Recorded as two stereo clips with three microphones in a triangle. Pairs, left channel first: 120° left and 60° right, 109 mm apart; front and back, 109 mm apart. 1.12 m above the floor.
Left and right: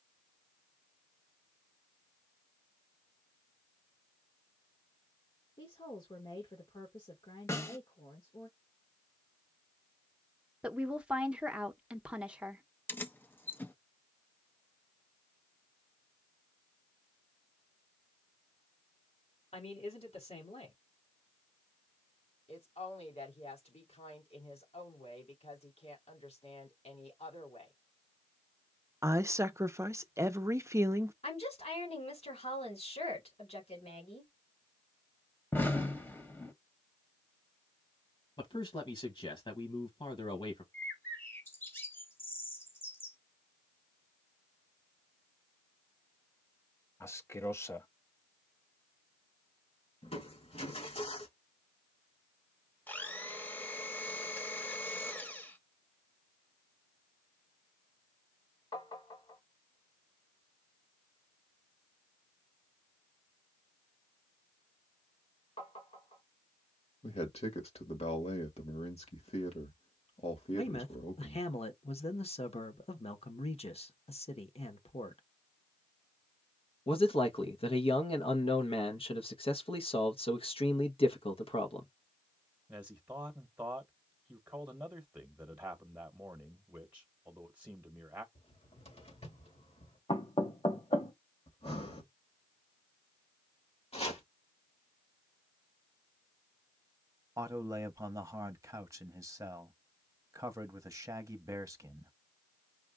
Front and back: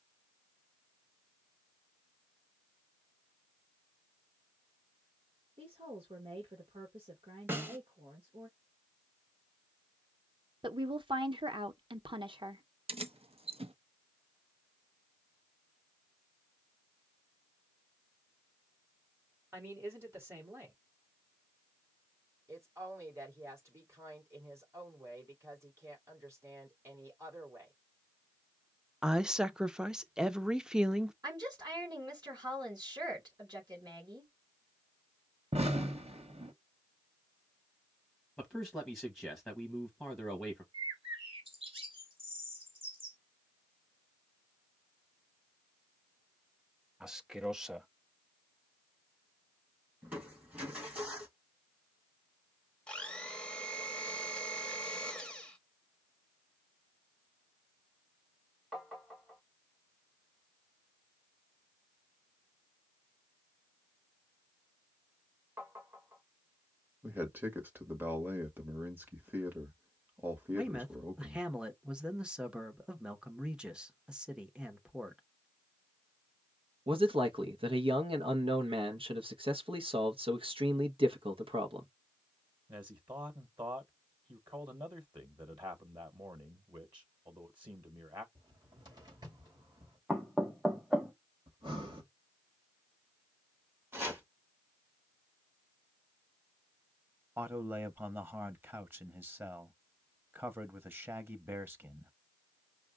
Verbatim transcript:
These holes were made for the purpose of grinding acorns or... But we will find her out and punish her. I mean, isn't it the same length? It's only that he has to be kind in his own way because he can't understand any other way. I sacrifice every feeling. I'm just ironing Mister Holland's shirt, objected Maggie. But first let me suggest that we move farther away from... Asquerosa. We had tickets to the ballet at the Mariinsky Theater. All theaters Weymouth, were open. Hamlet, was then the suburb of Melcombe Regis, a city and port. Was it likely that a young and unknown man should have successfully solved so extremely difficult a problem? As he thought and thought, he recalled another thing that had happened that morning, which, although it seemed a mere act... Otto lay upon the hard couch in his cell, covered with a shaggy bearskin.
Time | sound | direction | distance
5.6 | a woman speaking | 155° left | 1.3 m
7.5 | a snare drum | 135° left | 1.0 m
10.6 | a woman speaking | 140° right | 0.9 m
12.9 | keys jangling | 170° right | 0.6 m
19.5 | a man speaking | 115° left | 3 m
22.5 | a woman speaking | 115° left | 3 m
29.0 | a woman speaking | 100° right | 0.6 m
31.2 | a woman speaking | 130° left | 3.5 m
35.5 | an explosion | 170° right | 1.1 m
38.4 | a man speaking | 90° left | 1.5 m
40.7 | a bird | straight behind | 1.5 m
47.0 | a man speaking | 105° left | 0.6 m
50.0 | crushing | 105° left | 3 m
52.9 | a blender | 70° left | 0.9 m
58.7 | tapping | 90° left | 1.3 m
65.6 | tapping | 115° left | 1.5 m
67.0 | a man speaking | 110° left | 1.8 m
70.5 | a man speaking | 100° left | 1.0 m
76.9 | a man speaking | 145° left | 0.8 m
82.7 | a man speaking | 135° right | 1.1 m
88.3 | a cupboard door | 130° left | 2.5 m
90.1 | knocking | 95° left | 1.4 m
91.5 | breathing | 140° left | 2.0 m
93.9 | chopping | 115° left | 1.9 m
97.4 | a man speaking | 110° right | 0.9 m